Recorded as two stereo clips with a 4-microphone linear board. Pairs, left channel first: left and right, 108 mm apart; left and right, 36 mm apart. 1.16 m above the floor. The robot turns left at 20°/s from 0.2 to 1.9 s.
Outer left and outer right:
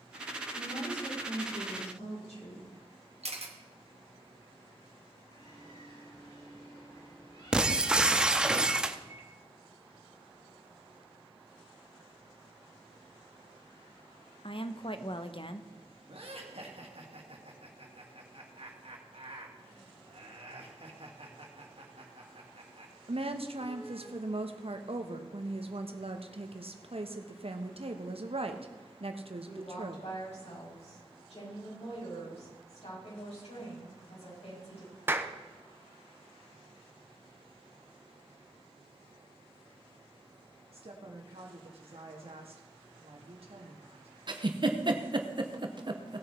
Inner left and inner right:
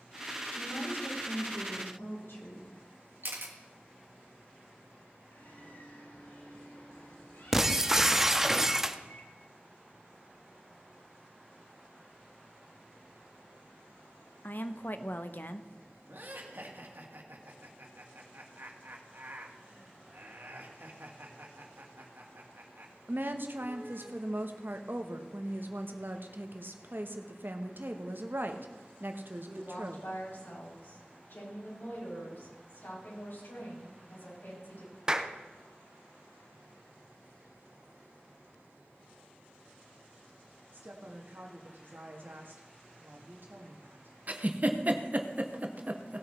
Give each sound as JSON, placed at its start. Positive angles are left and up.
{"t": 0.6, "sound": "a woman speaking", "side_deg": 60, "distance_m": 3.5}
{"t": 3.2, "sound": "a camera shutter", "side_deg": -75, "distance_m": 1.7}
{"t": 5.3, "sound": "a bird", "side_deg": 55, "distance_m": 5.0}
{"t": 7.5, "sound": "breaking glass", "side_deg": -10, "distance_m": 0.6}
{"t": 9.1, "sound": "a microwave", "side_deg": 70, "distance_m": 1.5}
{"t": 14.4, "sound": "a woman speaking", "side_deg": 55, "distance_m": 0.8}
{"t": 16.1, "sound": "laughter", "side_deg": -65, "distance_m": 2.0}
{"t": 23.1, "sound": "a woman speaking", "side_deg": -65, "distance_m": 1.1}
{"t": 29.4, "sound": "a woman speaking", "side_deg": 80, "distance_m": 6.0}
{"t": 35.1, "sound": "a clap", "side_deg": -20, "distance_m": 0.8}
{"t": 40.7, "sound": "a woman speaking", "side_deg": -65, "distance_m": 1.5}
{"t": 44.3, "sound": "a giggle", "side_deg": -45, "distance_m": 0.9}